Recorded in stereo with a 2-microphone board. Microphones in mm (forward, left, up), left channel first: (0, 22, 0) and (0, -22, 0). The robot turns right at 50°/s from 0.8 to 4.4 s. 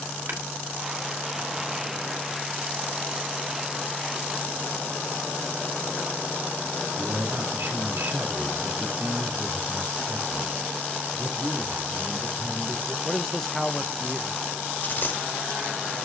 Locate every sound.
0.3 s tapping: 50° right (ahead or behind), 3.5 m
7.0 s a man speaking: 70° right (ahead or behind), 3 m
13.1 s a man speaking: 10° left (ahead or behind), 0.6 m
14.8 s a dropped coin: 40° left (ahead or behind), 1.5 m